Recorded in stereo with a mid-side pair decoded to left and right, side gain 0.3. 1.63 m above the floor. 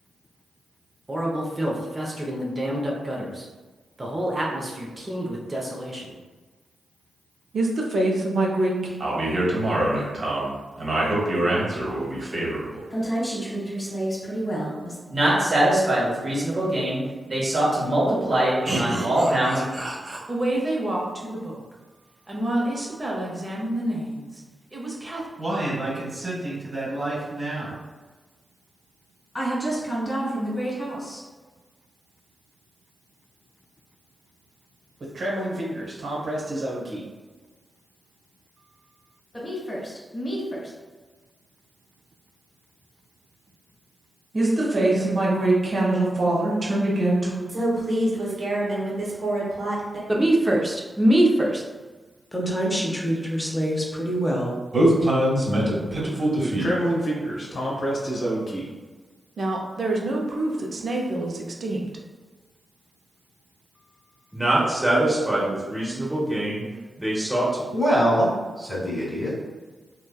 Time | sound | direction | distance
1.1 | a man speaking | 20° right | 0.6 m
7.5 | a woman speaking | 50° right | 0.5 m
9.0 | a man speaking | 45° right | 1.2 m
12.9 | a woman speaking | 45° left | 1.1 m
15.1 | a man speaking | 45° right | 1.3 m
18.6 | laughter | 65° right | 0.9 m
20.3 | a woman speaking | 20° right | 0.9 m
25.4 | a man speaking | 35° right | 1.7 m
29.4 | a woman speaking | 25° left | 1.6 m
35.0 | a man speaking | 65° right | 1.0 m
39.3 | a woman speaking | 35° left | 1.2 m
44.3 | a woman speaking | 50° right | 1.3 m
47.5 | a woman speaking | 50° right | 1.1 m
50.1 | a woman speaking | 10° right | 0.6 m
52.3 | a woman speaking | 20° left | 0.7 m
54.7 | a man speaking | 30° right | 1.6 m
56.4 | a man speaking | 60° left | 0.9 m
59.4 | a woman speaking | 45° right | 0.5 m
64.3 | a man speaking | 5° right | 1.3 m
67.7 | a man speaking | 10° left | 1.6 m